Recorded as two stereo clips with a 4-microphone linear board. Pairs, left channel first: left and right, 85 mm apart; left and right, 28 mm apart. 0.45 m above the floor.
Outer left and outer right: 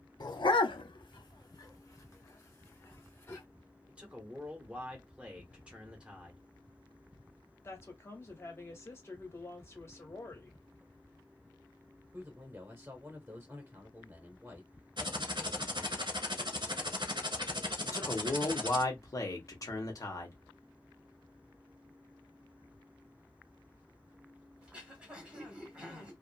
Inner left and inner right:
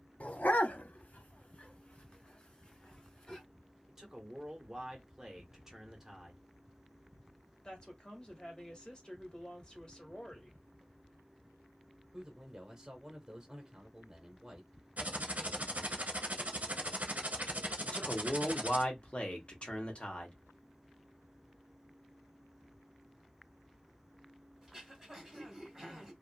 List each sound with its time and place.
0.2 s a dog barking: 55° left (ahead or behind), 0.5 m; by 3.4 s 25° left (ahead or behind), 1.8 m
3.9 s a man speaking: 15° right (ahead or behind), 1.1 m
7.6 s a woman speaking: 30° left (ahead or behind), 1.6 m
12.1 s a man speaking: 30° right (ahead or behind), 1.1 m
15.0 s typing on a keyboard: 65° right (ahead or behind), 0.9 m
17.8 s a man speaking: 45° left (ahead or behind), 1.1 m
24.6 s throat clearing: 15° right (ahead or behind), 1.4 m